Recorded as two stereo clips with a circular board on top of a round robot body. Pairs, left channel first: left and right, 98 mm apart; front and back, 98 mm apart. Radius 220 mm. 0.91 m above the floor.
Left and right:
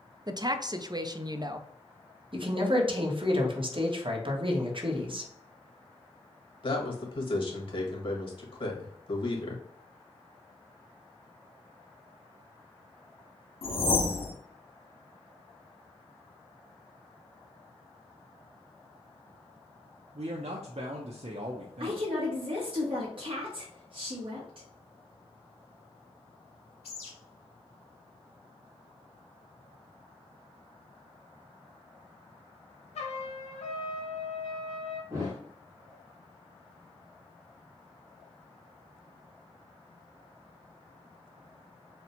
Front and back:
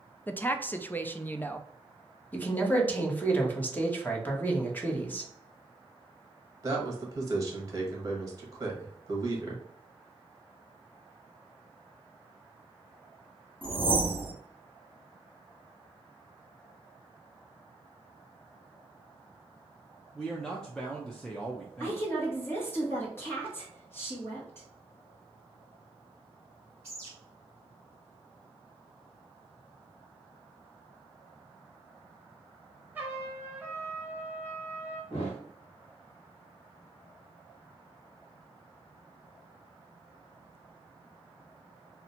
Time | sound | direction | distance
0.3 | a woman speaking | 65° right | 0.7 m
2.3 | a man speaking | 70° right | 1.3 m
6.6 | a man speaking | 125° left | 1.7 m
13.6 | a whoosh | 110° left | 1.5 m
20.1 | a man speaking | 85° right | 0.7 m
21.8 | a woman speaking | 65° right | 1.3 m
26.8 | a bird | 115° left | 1.9 m
33.0 | a trumpet | 105° left | 0.8 m
35.1 | a thud | 45° right | 0.5 m